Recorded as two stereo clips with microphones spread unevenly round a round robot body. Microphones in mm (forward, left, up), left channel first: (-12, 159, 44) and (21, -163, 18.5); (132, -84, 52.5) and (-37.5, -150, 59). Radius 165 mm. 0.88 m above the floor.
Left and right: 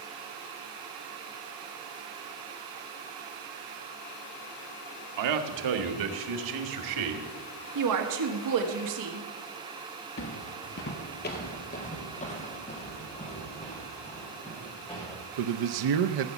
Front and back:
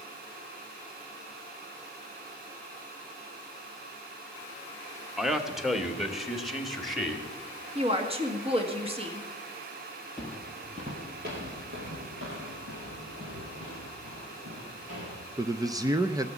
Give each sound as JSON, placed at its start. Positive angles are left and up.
{"t": 5.2, "sound": "a man speaking", "azimuth_deg": -70, "distance_m": 1.4}
{"t": 7.8, "sound": "a woman speaking", "azimuth_deg": -100, "distance_m": 1.8}
{"t": 10.2, "sound": "footsteps", "azimuth_deg": 110, "distance_m": 1.0}
{"t": 15.4, "sound": "a man speaking", "azimuth_deg": -85, "distance_m": 0.6}